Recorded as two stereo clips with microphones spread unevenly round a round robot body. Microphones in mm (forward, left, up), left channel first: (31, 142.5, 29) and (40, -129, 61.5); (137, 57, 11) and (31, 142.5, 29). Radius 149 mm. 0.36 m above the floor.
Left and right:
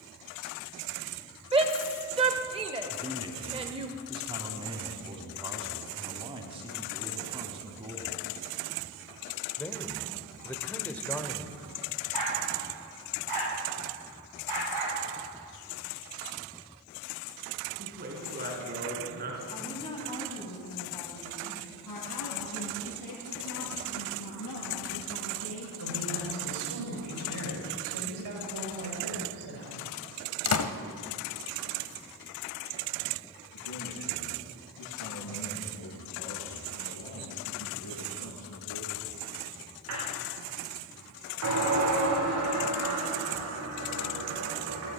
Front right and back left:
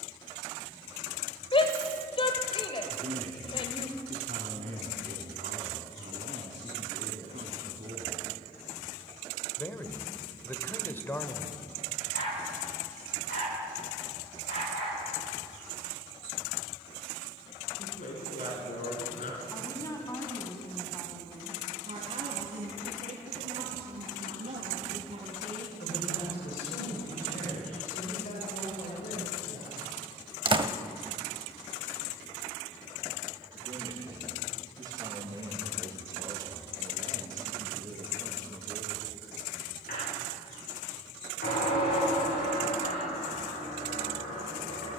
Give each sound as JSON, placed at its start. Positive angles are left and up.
{"t": 1.5, "sound": "a shout", "azimuth_deg": -20, "distance_m": 1.4}
{"t": 2.9, "sound": "a man speaking", "azimuth_deg": -160, "distance_m": 2.5}
{"t": 9.6, "sound": "a man speaking", "azimuth_deg": 20, "distance_m": 1.7}
{"t": 12.1, "sound": "a dog barking", "azimuth_deg": -85, "distance_m": 10.0}
{"t": 17.8, "sound": "a woman speaking", "azimuth_deg": -35, "distance_m": 4.0}
{"t": 19.5, "sound": "a woman speaking", "azimuth_deg": 25, "distance_m": 3.5}
{"t": 21.9, "sound": "a woman speaking", "azimuth_deg": 105, "distance_m": 6.0}
{"t": 25.8, "sound": "a woman speaking", "azimuth_deg": -90, "distance_m": 9.0}
{"t": 30.4, "sound": "a door slam", "azimuth_deg": 90, "distance_m": 1.2}
{"t": 33.5, "sound": "a man speaking", "azimuth_deg": 80, "distance_m": 7.5}
{"t": 39.9, "sound": "a squeak", "azimuth_deg": -55, "distance_m": 8.0}